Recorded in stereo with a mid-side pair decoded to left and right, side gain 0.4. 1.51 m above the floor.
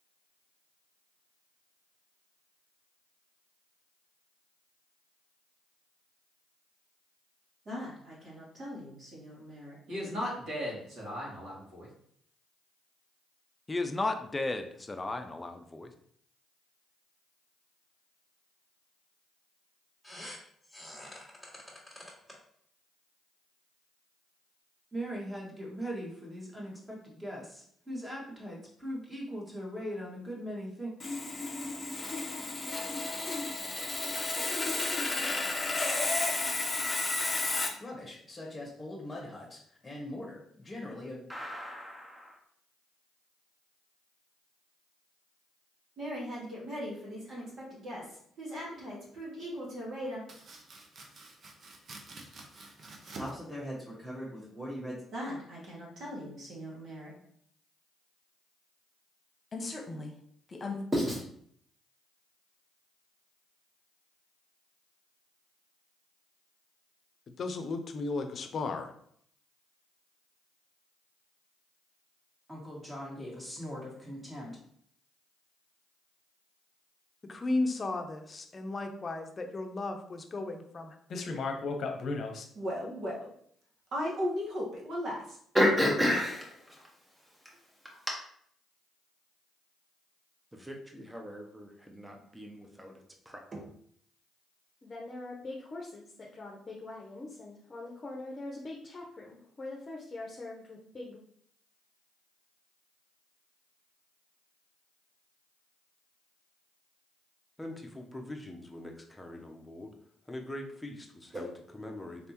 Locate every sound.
7.7 s a woman speaking: 50° right, 2.5 m
9.9 s a man speaking: 70° right, 2.5 m
13.7 s a man speaking: 20° left, 0.6 m
20.0 s a squeak: 10° right, 2 m
24.9 s a woman speaking: 15° right, 1.8 m
31.0 s sawing: 20° left, 0.7 m
37.8 s a man speaking: 10° left, 1.5 m
41.3 s a gunshot: 15° right, 0.9 m
46.0 s a woman speaking: 60° right, 2.0 m
50.3 s chopping: 55° right, 0.8 m
53.1 s a man speaking: 15° right, 1.5 m
55.1 s a woman speaking: 65° right, 2 m
59.5 s a woman speaking: 30° left, 1.1 m
60.9 s writing: 25° right, 2 m
67.3 s a man speaking: 50° left, 0.6 m
72.5 s a woman speaking: 20° right, 2 m
77.2 s a woman speaking: 30° left, 0.7 m
81.1 s a man speaking: 55° left, 0.8 m
82.5 s a woman speaking: 60° right, 1.5 m
85.5 s throat clearing: 15° right, 1.2 m
90.5 s a man speaking: 15° right, 0.8 m
93.5 s knocking: 45° right, 0.9 m
94.8 s a woman speaking: 30° left, 0.8 m
107.6 s a man speaking: 5° left, 0.9 m
111.3 s a whoosh: 40° right, 1.6 m